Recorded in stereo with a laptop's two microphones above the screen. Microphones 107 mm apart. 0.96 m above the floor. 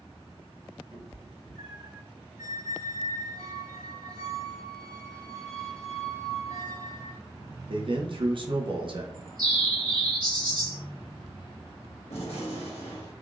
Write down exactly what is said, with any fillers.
He again threw snowballs at me.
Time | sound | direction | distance
0.9 | a cat meowing | 80° right | 1.9 m
2.4 | a squeak | 30° right (ahead or behind) | 1.7 m
7.7 | a man speaking | 50° right (ahead or behind) | 0.6 m
9.1 | a bird | 45° right (ahead or behind) | 1.9 m
12.1 | a gunshot | 75° left (ahead or behind) | 1.2 m